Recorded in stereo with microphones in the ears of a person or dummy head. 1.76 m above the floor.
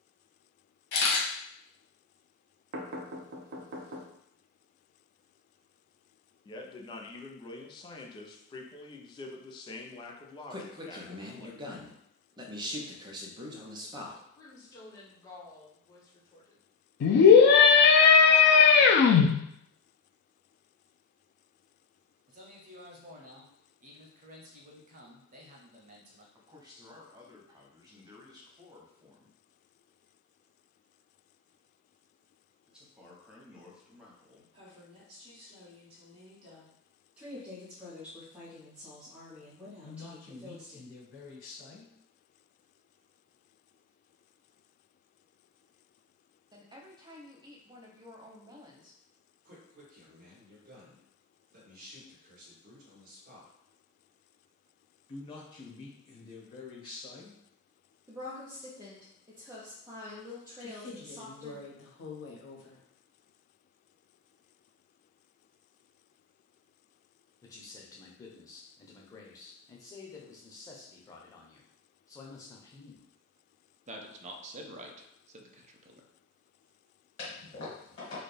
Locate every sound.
0.9 s a camera shutter: 65° left (ahead or behind), 1.1 m
2.7 s knocking: 60° right (ahead or behind), 0.6 m
6.5 s a man speaking: 25° left (ahead or behind), 0.7 m
10.5 s a man speaking: 30° right (ahead or behind), 0.8 m
14.4 s a woman speaking: 15° left (ahead or behind), 1.1 m
17.0 s a scream: 65° left (ahead or behind), 0.5 m
22.3 s a man speaking: 40° right (ahead or behind), 0.7 m
26.4 s a man speaking: 20° right (ahead or behind), 0.7 m
32.7 s a man speaking: 10° right (ahead or behind), 1.0 m
34.5 s a woman speaking: 35° right (ahead or behind), 1.8 m
37.2 s a woman speaking: 15° right (ahead or behind), 1.0 m
39.8 s a man speaking: 85° left, 2 m
46.5 s a woman speaking: 20° right (ahead or behind), 0.6 m
49.5 s a man speaking: 55° right (ahead or behind), 1.7 m
55.1 s a man speaking: 30° left (ahead or behind), 1.0 m
58.1 s a woman speaking: 20° right (ahead or behind), 0.7 m
60.6 s a woman speaking: 75° left (ahead or behind), 1.1 m
67.4 s a man speaking: 20° left (ahead or behind), 0.7 m
73.9 s a man speaking: 45° right (ahead or behind), 0.6 m
77.2 s a toilet flushing: 40° left (ahead or behind), 2 m